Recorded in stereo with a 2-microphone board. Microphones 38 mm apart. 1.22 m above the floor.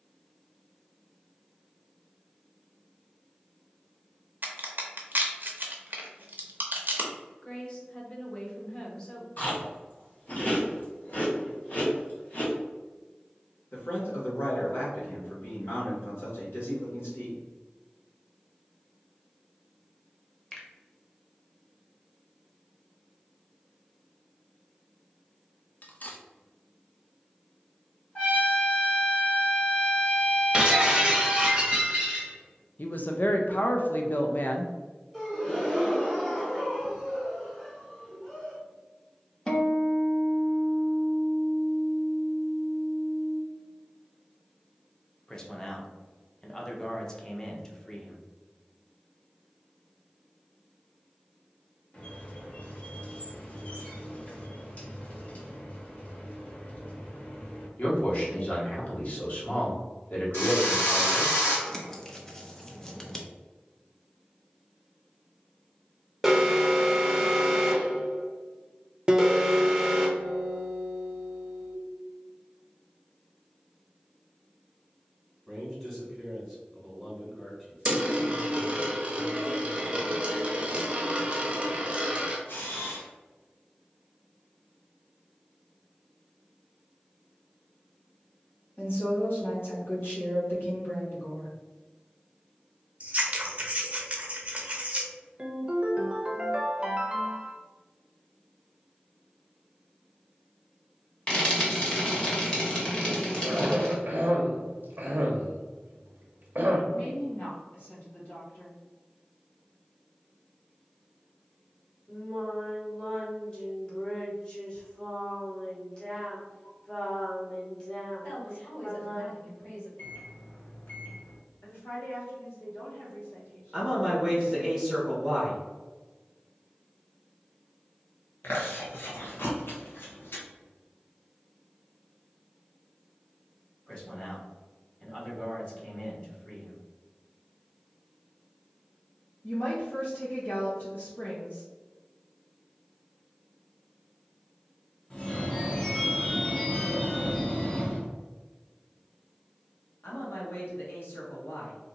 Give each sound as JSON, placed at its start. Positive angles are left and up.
{"t": 4.4, "sound": "a crack", "side_deg": -55, "distance_m": 0.7}
{"t": 7.4, "sound": "a woman speaking", "side_deg": 25, "distance_m": 0.9}
{"t": 9.4, "sound": "chewing", "side_deg": 50, "distance_m": 1.0}
{"t": 13.7, "sound": "a man speaking", "side_deg": 80, "distance_m": 1.6}
{"t": 20.5, "sound": "a finger snap", "side_deg": 10, "distance_m": 0.9}
{"t": 25.8, "sound": "cutlery clinking", "side_deg": 45, "distance_m": 0.6}
{"t": 28.1, "sound": "a trumpet", "side_deg": 40, "distance_m": 1.1}
{"t": 30.5, "sound": "breaking glass", "side_deg": -25, "distance_m": 0.8}
{"t": 32.8, "sound": "a woman speaking", "side_deg": 55, "distance_m": 0.5}
{"t": 35.1, "sound": "a gasp", "side_deg": 10, "distance_m": 1.1}
{"t": 39.5, "sound": "a guitar", "side_deg": 25, "distance_m": 0.6}
{"t": 45.3, "sound": "a man speaking", "side_deg": 15, "distance_m": 0.7}
{"t": 51.9, "sound": "a squeak", "side_deg": 40, "distance_m": 1.0}
{"t": 57.8, "sound": "a man speaking", "side_deg": 45, "distance_m": 1.3}
{"t": 60.3, "sound": "a drill", "side_deg": 80, "distance_m": 1.5}
{"t": 61.7, "sound": "a bird", "side_deg": 15, "distance_m": 0.5}
{"t": 66.2, "sound": "an alarm", "side_deg": -10, "distance_m": 0.7}
{"t": 69.1, "sound": "a guitar", "side_deg": -25, "distance_m": 0.5}
{"t": 75.5, "sound": "a man speaking", "side_deg": 15, "distance_m": 1.6}
{"t": 77.8, "sound": "a dropped coin", "side_deg": -30, "distance_m": 0.8}
{"t": 82.5, "sound": "a camera shutter", "side_deg": 70, "distance_m": 1.0}
{"t": 88.8, "sound": "a woman speaking", "side_deg": 70, "distance_m": 1.5}
{"t": 93.0, "sound": "scissors", "side_deg": -35, "distance_m": 0.7}
{"t": 95.4, "sound": "a ringtone", "side_deg": -25, "distance_m": 0.6}
{"t": 101.3, "sound": "frying", "side_deg": 30, "distance_m": 1.2}
{"t": 103.5, "sound": "a cough", "side_deg": -60, "distance_m": 0.7}
{"t": 106.9, "sound": "a woman speaking", "side_deg": 55, "distance_m": 1.7}
{"t": 112.1, "sound": "singing", "side_deg": 20, "distance_m": 1.0}
{"t": 118.2, "sound": "a woman speaking", "side_deg": 45, "distance_m": 1.5}
{"t": 120.0, "sound": "a microwave", "side_deg": 60, "distance_m": 0.8}
{"t": 121.6, "sound": "a woman speaking", "side_deg": 70, "distance_m": 1.6}
{"t": 123.7, "sound": "a man speaking", "side_deg": 10, "distance_m": 1.0}
{"t": 128.4, "sound": "chewing", "side_deg": 75, "distance_m": 0.9}
{"t": 133.9, "sound": "a man speaking", "side_deg": 35, "distance_m": 1.6}
{"t": 139.4, "sound": "a woman speaking", "side_deg": 60, "distance_m": 1.0}
{"t": 145.1, "sound": "a phone ringing", "side_deg": 25, "distance_m": 0.8}
{"t": 150.0, "sound": "a man speaking", "side_deg": 75, "distance_m": 1.4}